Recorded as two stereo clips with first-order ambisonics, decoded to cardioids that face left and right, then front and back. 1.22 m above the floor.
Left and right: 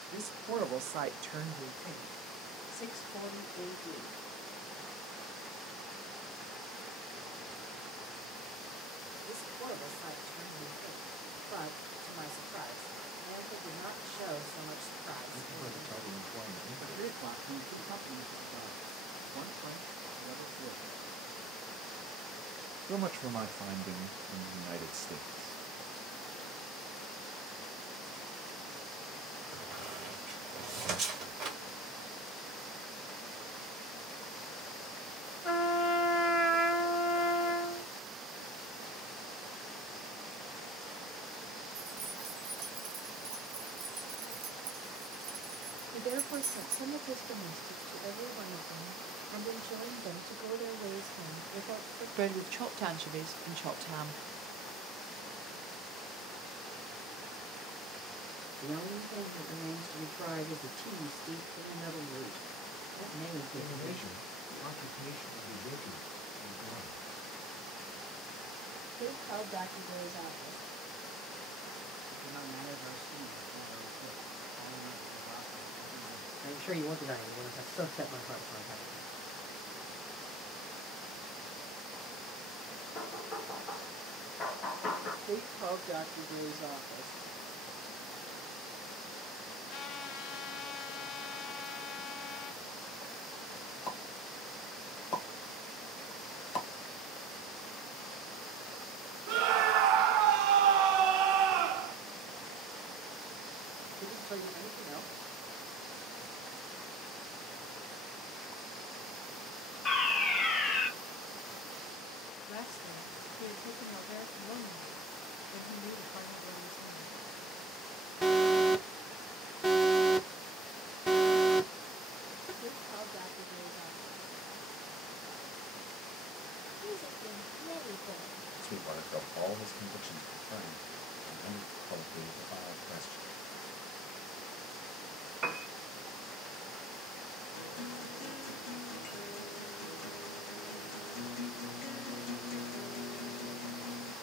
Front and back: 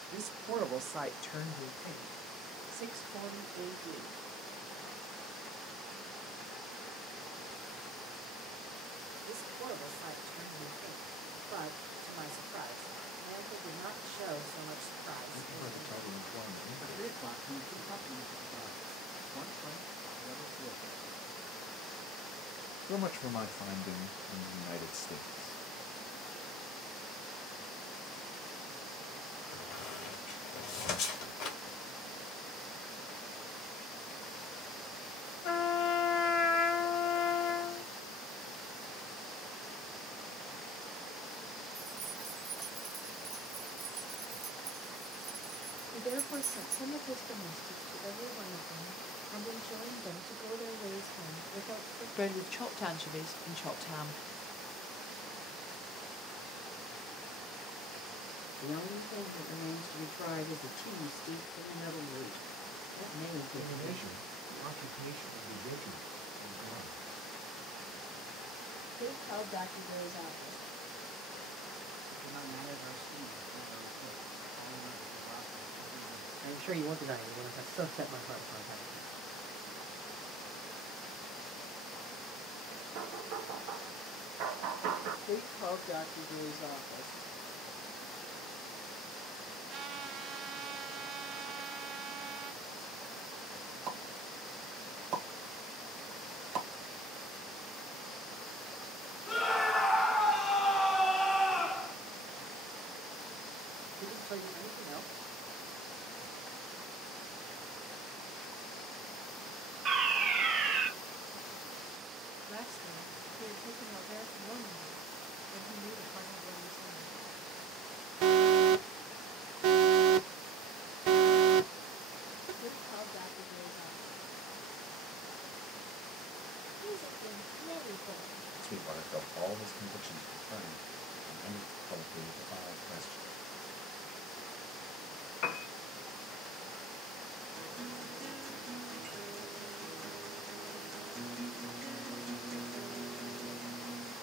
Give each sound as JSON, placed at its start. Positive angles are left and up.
{"t": 0.1, "sound": "a man speaking", "azimuth_deg": -150, "distance_m": 1.3}
{"t": 2.7, "sound": "a woman speaking", "azimuth_deg": 150, "distance_m": 1.3}
{"t": 9.3, "sound": "a man speaking", "azimuth_deg": -155, "distance_m": 1.5}
{"t": 15.3, "sound": "a man speaking", "azimuth_deg": -5, "distance_m": 1.0}
{"t": 16.8, "sound": "a man speaking", "azimuth_deg": -90, "distance_m": 0.7}
{"t": 22.9, "sound": "a man speaking", "azimuth_deg": -40, "distance_m": 0.7}
{"t": 29.5, "sound": "a squeak", "azimuth_deg": -35, "distance_m": 1.5}
{"t": 35.4, "sound": "a trumpet", "azimuth_deg": 15, "distance_m": 1.6}
{"t": 41.8, "sound": "keys jangling", "azimuth_deg": -120, "distance_m": 0.8}
{"t": 45.9, "sound": "a woman speaking", "azimuth_deg": -95, "distance_m": 1.0}
{"t": 52.2, "sound": "a woman speaking", "azimuth_deg": -65, "distance_m": 0.6}
{"t": 58.6, "sound": "a woman speaking", "azimuth_deg": -20, "distance_m": 1.3}
{"t": 63.6, "sound": "a man speaking", "azimuth_deg": 145, "distance_m": 1.9}
{"t": 69.0, "sound": "a woman speaking", "azimuth_deg": -35, "distance_m": 1.6}
{"t": 72.1, "sound": "a man speaking", "azimuth_deg": -145, "distance_m": 1.9}
{"t": 76.4, "sound": "a man speaking", "azimuth_deg": 160, "distance_m": 0.7}
{"t": 83.0, "sound": "knocking", "azimuth_deg": 160, "distance_m": 1.1}
{"t": 85.3, "sound": "a woman speaking", "azimuth_deg": -40, "distance_m": 0.9}
{"t": 89.7, "sound": "a trumpet", "azimuth_deg": 130, "distance_m": 0.6}
{"t": 93.9, "sound": "a pop", "azimuth_deg": 130, "distance_m": 1.4}
{"t": 99.3, "sound": "a scream", "azimuth_deg": -75, "distance_m": 0.7}
{"t": 104.0, "sound": "a man speaking", "azimuth_deg": -140, "distance_m": 1.2}
{"t": 109.8, "sound": "a fire alarm", "azimuth_deg": 140, "distance_m": 1.1}
{"t": 112.5, "sound": "a woman speaking", "azimuth_deg": 90, "distance_m": 0.7}
{"t": 118.2, "sound": "an alarm", "azimuth_deg": 180, "distance_m": 0.5}
{"t": 122.6, "sound": "a woman speaking", "azimuth_deg": -10, "distance_m": 0.8}
{"t": 126.8, "sound": "a woman speaking", "azimuth_deg": 50, "distance_m": 1.6}
{"t": 128.6, "sound": "a man speaking", "azimuth_deg": 70, "distance_m": 1.2}
{"t": 135.4, "sound": "a piano", "azimuth_deg": -25, "distance_m": 0.9}
{"t": 137.6, "sound": "a guitar", "azimuth_deg": 120, "distance_m": 1.0}